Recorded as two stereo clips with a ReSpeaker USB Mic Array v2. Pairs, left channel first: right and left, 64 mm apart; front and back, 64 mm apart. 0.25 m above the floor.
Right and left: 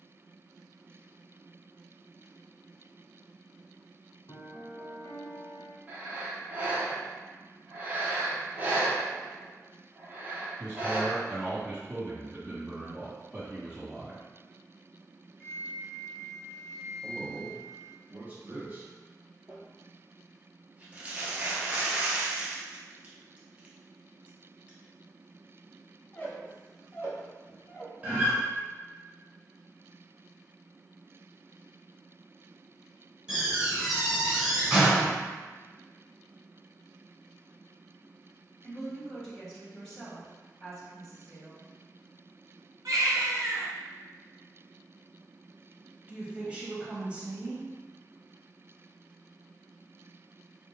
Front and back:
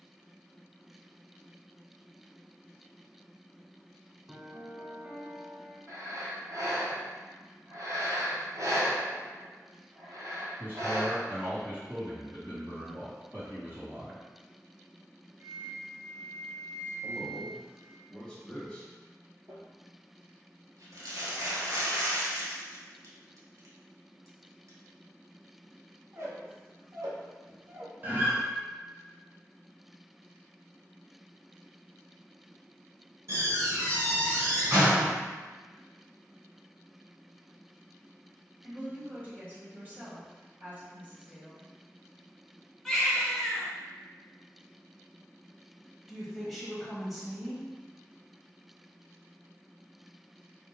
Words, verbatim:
His hair and all his clothing had been burned off, but he was alive. Hello? What is this? And will you go to get Smith yourself? Asked Missus Dale. Do you think she would come and see me?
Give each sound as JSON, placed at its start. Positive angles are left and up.
{"t": 4.3, "sound": "a piano", "azimuth_deg": -115, "distance_m": 0.8}
{"t": 5.9, "sound": "breathing", "azimuth_deg": 155, "distance_m": 1.1}
{"t": 10.6, "sound": "a man speaking", "azimuth_deg": 145, "distance_m": 2.0}
{"t": 15.4, "sound": "a flute", "azimuth_deg": -175, "distance_m": 0.7}
{"t": 17.0, "sound": "a man speaking", "azimuth_deg": 65, "distance_m": 1.3}
{"t": 19.5, "sound": "crumpling", "azimuth_deg": 160, "distance_m": 1.1}
{"t": 26.1, "sound": "a squeak", "azimuth_deg": -145, "distance_m": 0.8}
{"t": 28.0, "sound": "a guitar", "azimuth_deg": 140, "distance_m": 1.0}
{"t": 33.3, "sound": "a door slam", "azimuth_deg": 165, "distance_m": 1.7}
{"t": 38.6, "sound": "a woman speaking", "azimuth_deg": -160, "distance_m": 1.6}
{"t": 42.9, "sound": "a baby crying", "azimuth_deg": 85, "distance_m": 1.0}
{"t": 46.1, "sound": "a woman speaking", "azimuth_deg": 90, "distance_m": 0.9}